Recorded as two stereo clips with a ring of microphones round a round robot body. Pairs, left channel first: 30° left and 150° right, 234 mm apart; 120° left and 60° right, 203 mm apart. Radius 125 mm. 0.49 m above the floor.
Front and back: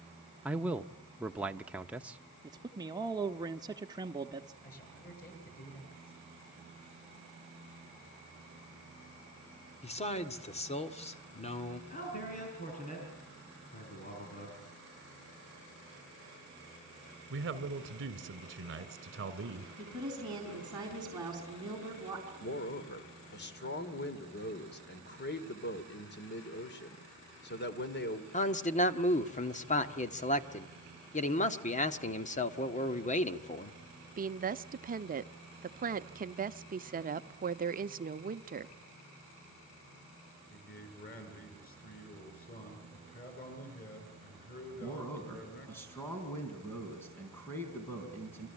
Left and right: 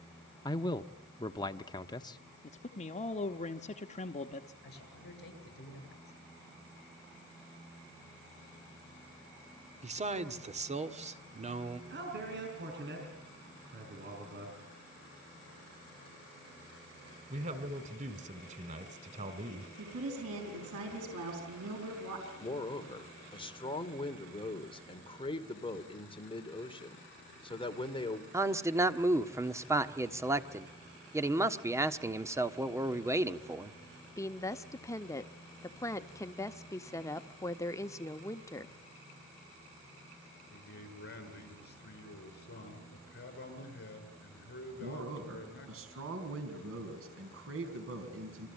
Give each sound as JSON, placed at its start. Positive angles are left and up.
{"t": 0.5, "sound": "a man speaking", "azimuth_deg": 135, "distance_m": 0.8}
{"t": 2.4, "sound": "a man speaking", "azimuth_deg": 145, "distance_m": 1.0}
{"t": 4.6, "sound": "a man speaking", "azimuth_deg": 85, "distance_m": 9.5}
{"t": 9.8, "sound": "a man speaking", "azimuth_deg": -20, "distance_m": 1.8}
{"t": 11.9, "sound": "a man speaking", "azimuth_deg": -30, "distance_m": 6.5}
{"t": 17.3, "sound": "a man speaking", "azimuth_deg": -115, "distance_m": 2.5}
{"t": 19.8, "sound": "a woman speaking", "azimuth_deg": -75, "distance_m": 5.0}
{"t": 22.4, "sound": "a man speaking", "azimuth_deg": 60, "distance_m": 2.0}
{"t": 28.3, "sound": "a man speaking", "azimuth_deg": 5, "distance_m": 1.4}
{"t": 34.2, "sound": "a woman speaking", "azimuth_deg": -175, "distance_m": 0.8}
{"t": 40.5, "sound": "a man speaking", "azimuth_deg": 85, "distance_m": 8.5}
{"t": 44.8, "sound": "a man speaking", "azimuth_deg": -50, "distance_m": 4.5}